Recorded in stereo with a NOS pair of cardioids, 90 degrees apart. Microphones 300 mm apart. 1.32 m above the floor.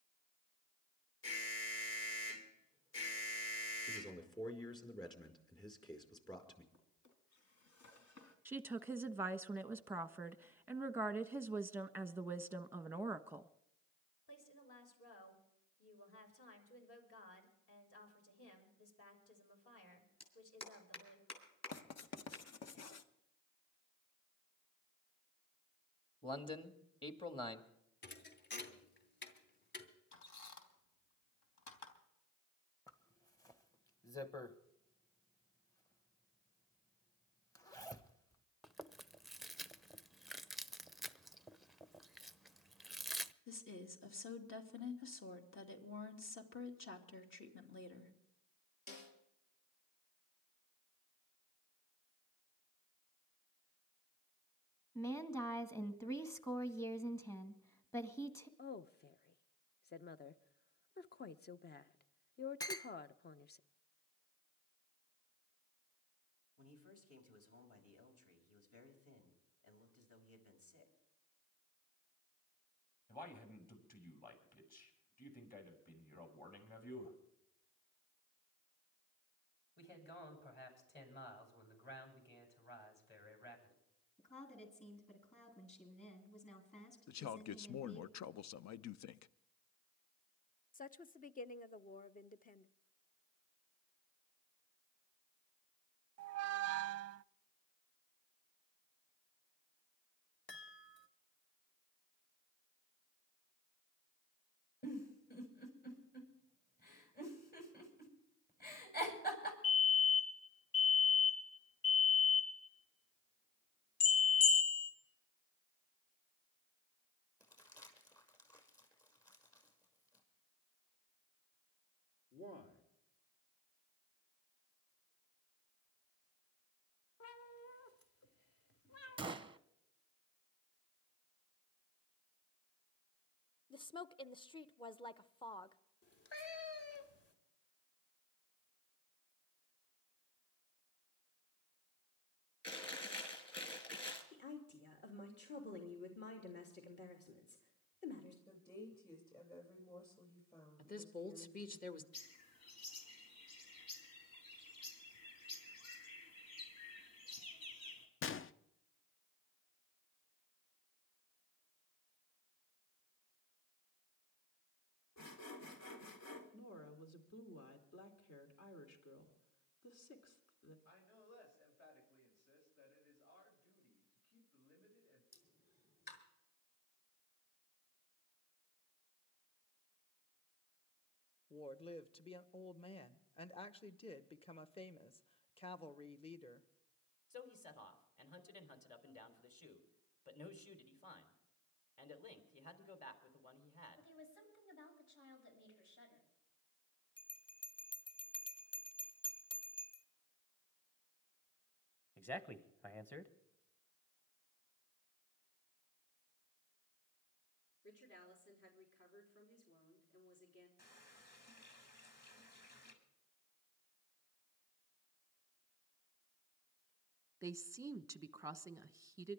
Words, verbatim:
He was only four years in the regiment, and his case was brought to me. She took his advice when it was proffered, and regarded his wisdom as the wisdom of an oracle. Placed in the last row, you will have time to invoke God and offer to him this baptism of fire, which is of the Holy. London, April ninth. Zipper. This is of so definite a sort that it warrants separate chapter treatment later. Man dies in three score years and ten, but he t- Oh, Fairy, said Mother, not quite so bad. You're too hard upon yourself. When he first came to his home by the elm tree, he was very thin and looked as though he had been sick. If I hadn't took to you like bitch, do you think I'd have been here a warning of you? We had gone perhaps ten miles when the ground began to rise very rapidly. The cloud that had seemed but a cloud when she went in was now fast. The child gets more and more troublesome, I do think. Such was the beginning of the War of Independence. Why? The smoke in the street was like a fog. The idea of my troubling you with my domestic embarrassments. The matter's the daintiest of every morsel you found. At this bold speech, there was... Nora was a blue-eyed, black-haired Irish girl, the sixth that... I no less emphatically insist that it is our duty to keep the limited and... Ward lived to be an old man and actually did become a famous cavalry leader. So he set off and hunted and hunted up and down for the shoe, but no shoe did he find. And at length he had to go back with the one he had. But there was something about the child that made her shudder. Exactly, I answered. Richard Allison had recovered from his wound and was again... They seemed to be crossing a heated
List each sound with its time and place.
1.2 s an alarm: 45° left, 5 m
3.9 s a man speaking: 15° left, 5 m
6.7 s a drawer: 60° left, 4.5 m
8.4 s a woman speaking: 5° right, 1.2 m
14.3 s a woman speaking: 45° left, 6.5 m
20.2 s a clap: 20° left, 8 m
21.7 s writing: 55° left, 1.3 m
26.2 s a man speaking: 15° left, 2.0 m
28.0 s a thud: 40° left, 3 m
30.1 s a squeak: 70° left, 3.5 m
32.9 s a zipper: 10° left, 1.5 m
38.6 s chewing: straight ahead, 0.7 m
43.5 s a woman speaking: 40° left, 2.5 m
48.9 s a snare drum: 60° left, 9 m
55.0 s a woman speaking: 10° left, 1.9 m
58.6 s a woman speaking: 35° left, 0.9 m
62.6 s a clink: 10° left, 0.6 m
66.6 s a man speaking: 50° left, 6.5 m
73.1 s a man speaking: 30° left, 7.5 m
79.8 s a man speaking: 35° left, 9.5 m
84.2 s a woman speaking: 25° left, 10 m
87.1 s a man speaking: 65° left, 0.7 m
90.7 s a woman speaking: 25° left, 0.8 m
96.2 s a squeak: 60° right, 0.5 m
100.5 s a chime: 40° left, 1.6 m
104.8 s a giggle: 35° left, 7.5 m
109.6 s a fire alarm: 40° left, 5.5 m
114.0 s a bell: 65° left, 2.5 m
117.4 s crumpling: 10° left, 6 m
122.3 s a man speaking: 40° left, 3 m
127.2 s a cat meowing: 50° left, 2.5 m
129.2 s a gunshot: 15° right, 0.9 m
133.7 s a woman speaking: 15° left, 0.9 m
136.0 s a cat meowing: 50° left, 3 m
142.6 s chewing: 20° left, 8 m
144.3 s a woman speaking: 35° left, 3 m
148.5 s a woman speaking: 15° left, 6.5 m
150.8 s a woman speaking: 30° left, 2 m
152.1 s a bird: 55° left, 4.5 m
158.2 s a gunshot: 45° left, 0.7 m
165.2 s sawing: 60° left, 4 m
166.5 s a woman speaking: 55° left, 3.5 m
170.8 s a man speaking: 60° left, 8 m
175.3 s a pop: 30° left, 6 m
181.5 s a woman speaking: 20° left, 1.2 m
187.3 s a man speaking: 25° left, 3.5 m
194.0 s a woman speaking: 70° left, 8.5 m
197.2 s a bell: 15° left, 1.1 m
202.2 s a man speaking: 5° left, 1.4 m
207.8 s a woman speaking: 50° left, 5 m
210.8 s a running tap: 30° left, 7 m
217.4 s a woman speaking: 10° right, 1.1 m